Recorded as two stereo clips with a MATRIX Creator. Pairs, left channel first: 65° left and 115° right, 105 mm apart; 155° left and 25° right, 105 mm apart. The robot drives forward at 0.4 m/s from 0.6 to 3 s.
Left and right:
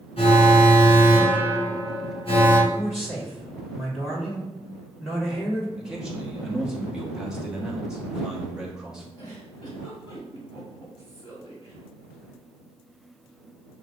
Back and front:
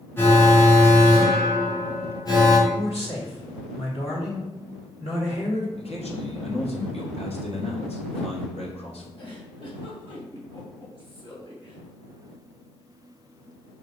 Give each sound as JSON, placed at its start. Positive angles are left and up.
{"t": 0.2, "sound": "an alarm", "azimuth_deg": 95, "distance_m": 3.0}
{"t": 2.7, "sound": "a man speaking", "azimuth_deg": 155, "distance_m": 3.0}
{"t": 5.8, "sound": "a man speaking", "azimuth_deg": 165, "distance_m": 1.5}
{"t": 9.2, "sound": "a giggle", "azimuth_deg": 120, "distance_m": 2.5}